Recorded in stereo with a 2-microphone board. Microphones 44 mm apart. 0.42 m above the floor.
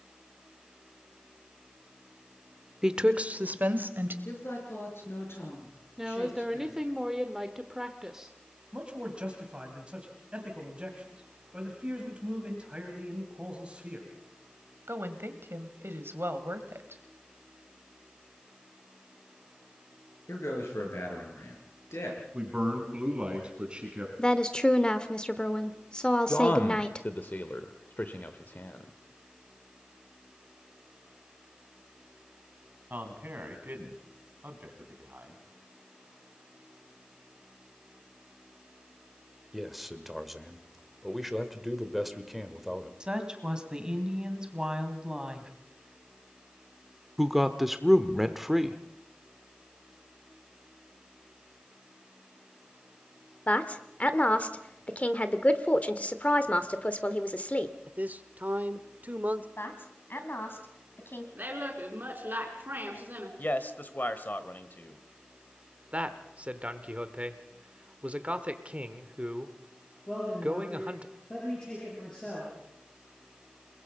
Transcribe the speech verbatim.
Betwixt suspense and give thy thoughts no tone. Now, is there anything more you'd like to practice? Much more justified than such ethical objections are the fears which move entirely in the causal sphere. Go and think him, it is well worth it. Here goes for a battering ram. Dead. We burned blue lights, but she kept... That is true enough, Mister Berwin. So I'll Gone, say good night, said the sailor, stretching out his hand. Tom Perry didn't object to the guy. Yes, said Tarzan, but we shall have to do the best we can without him. Such was the Indian's wild life. Who got this room rent-free? But, at last, the king had the good fortune to surprise Master Puss while he was asleep. At this time, two months... But, at last, the king... They look as much like tramps as them. Yes, the squire saw it running too. That, said Don Quixote, was a Gothic king who, well, then, going a hunting... Let me take it myself.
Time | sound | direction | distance
2.8 | a woman speaking | 15° right (ahead or behind) | 1.2 m
4.2 | a woman speaking | 65° left (ahead or behind) | 6 m
6.0 | a woman speaking | 10° right (ahead or behind) | 1.1 m
8.7 | a man speaking | 25° right (ahead or behind) | 3 m
14.9 | a woman speaking | 65° right (ahead or behind) | 2 m
20.3 | a man speaking | 80° left | 7.5 m
22.3 | a man speaking | 25° right (ahead or behind) | 4 m
24.2 | a woman speaking | 20° left (ahead or behind) | 0.9 m
26.3 | a man speaking | 45° left (ahead or behind) | 1.1 m
32.9 | a man speaking | 45° right (ahead or behind) | 3.5 m
39.5 | a man speaking | 5° right (ahead or behind) | 1.7 m
43.0 | a woman speaking | 20° right (ahead or behind) | 2.5 m
47.2 | a woman speaking | 5° right (ahead or behind) | 0.9 m
53.5 | a man speaking | 30° left (ahead or behind) | 1.3 m
57.9 | a man speaking | 40° right (ahead or behind) | 1.0 m
59.6 | a man speaking | 55° left (ahead or behind) | 3 m
61.4 | a woman speaking | 50° right (ahead or behind) | 5 m
63.4 | a man speaking | 45° left (ahead or behind) | 1.6 m
65.9 | a man speaking | 30° right (ahead or behind) | 1.3 m
70.1 | a man speaking | 20° left (ahead or behind) | 7.5 m